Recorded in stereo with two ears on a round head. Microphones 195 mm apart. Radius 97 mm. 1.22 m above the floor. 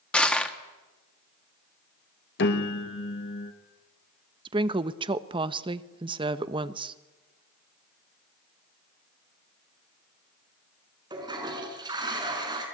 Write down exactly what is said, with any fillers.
Sprinkle with chopped parsley and serve at once.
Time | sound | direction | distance
0.1 | crushing | 5° left (ahead or behind) | 1.5 m
2.4 | a piano | 55° left (ahead or behind) | 1.9 m
4.5 | a woman speaking | 25° right (ahead or behind) | 0.8 m
11.1 | a toilet flushing | 20° right (ahead or behind) | 4.5 m